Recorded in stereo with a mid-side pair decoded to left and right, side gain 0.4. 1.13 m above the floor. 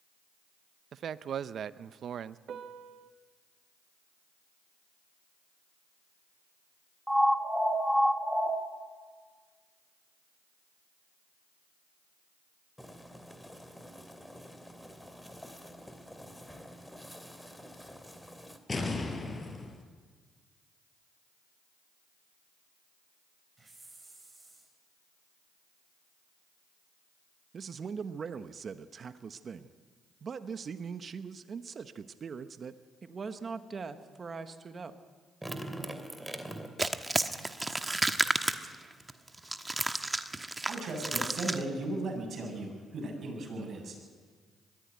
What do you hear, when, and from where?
0.9 s a man speaking: 60° right, 0.7 m
2.5 s a piano: 60° right, 1.1 m
7.1 s a siren: straight ahead, 2 m
12.8 s boiling: 10° left, 2 m
18.7 s an explosion: 30° left, 3.5 m
23.6 s a hiss: 20° right, 6.5 m
27.5 s a man speaking: 45° right, 0.9 m
33.0 s a woman speaking: 40° right, 1.7 m
35.4 s dripping: 10° right, 3 m
36.8 s tearing paper: 20° right, 1.2 m
40.7 s a man speaking: 55° right, 7.5 m